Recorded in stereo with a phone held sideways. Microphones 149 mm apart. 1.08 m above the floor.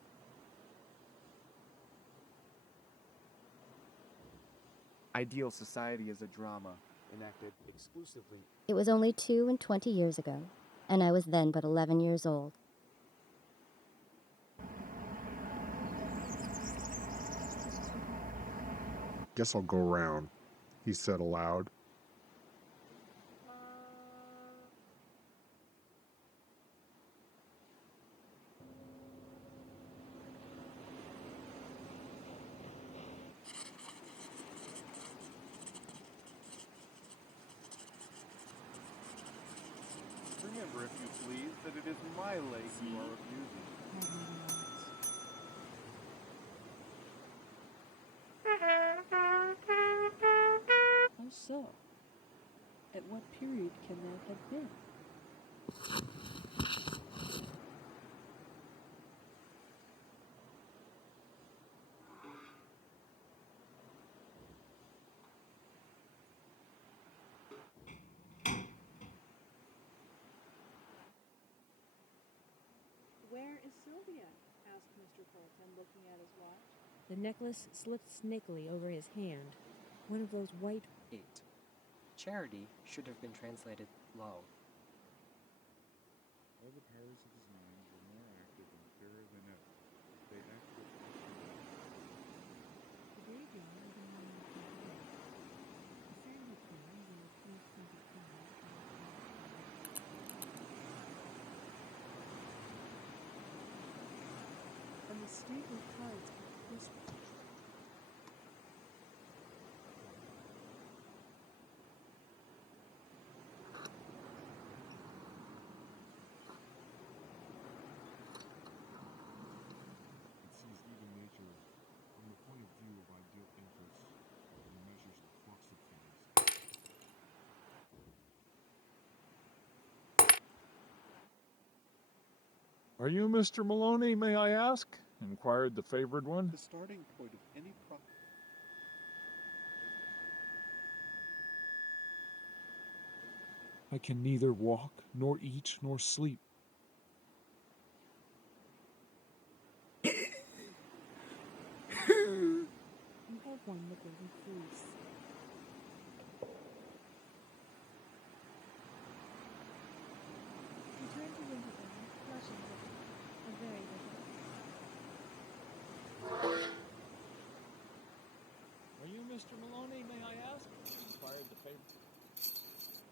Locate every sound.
5.1 s a man speaking: 10° left (ahead or behind); by 8.6 s 30° left (ahead or behind)
8.7 s a woman speaking: 30° left (ahead or behind)
14.6 s a bird: 70° right (ahead or behind)
19.4 s a man speaking: 20° right (ahead or behind)
23.4 s a trumpet: 35° left (ahead or behind)
28.6 s running footsteps: 35° left (ahead or behind); by 33.3 s 50° left (ahead or behind)
33.4 s writing: 5° left (ahead or behind)
40.4 s a man speaking: 10° right (ahead or behind)
42.7 s a woman speaking: 70° right (ahead or behind)
44.0 s a buzzer: 20° left (ahead or behind)
48.5 s a trumpet: 70° right (ahead or behind)
51.2 s a woman speaking: 55° left (ahead or behind)
55.7 s scissors: 35° left (ahead or behind)
62.0 s dishes clattering: 5° left (ahead or behind)
67.9 s a door slam: 60° left (ahead or behind)
73.2 s a woman speaking: 85° left
77.1 s a woman speaking: 60° left (ahead or behind)
81.1 s a man speaking: centre (ahead or behind)
86.6 s a man speaking: 80° right
93.2 s a woman speaking: 85° right
99.8 s a crack: 10° right (ahead or behind)
105.1 s a woman speaking: 15° right (ahead or behind)
107.0 s a thud: 5° left (ahead or behind)
113.7 s a sliding door: 30° right (ahead or behind)
120.4 s a man speaking: 45° right (ahead or behind)
126.4 s breaking glass: 75° left (ahead or behind)
130.5 s tearing paper: 20° right (ahead or behind)
133.0 s a man speaking: 25° left (ahead or behind)
136.5 s a man speaking: 70° right (ahead or behind)
138.1 s a flute: 70° right (ahead or behind)
143.9 s a man speaking: 45° left (ahead or behind)
150.0 s a gasp: 15° left (ahead or behind)
153.3 s a woman speaking: 45° right (ahead or behind)
156.2 s a gunshot: 45° right (ahead or behind)
161.0 s a woman speaking: 5° left (ahead or behind)
166.2 s dishes clattering: 30° right (ahead or behind)
169.0 s a man speaking: 45° left (ahead or behind)
170.8 s a rattle: 45° right (ahead or behind)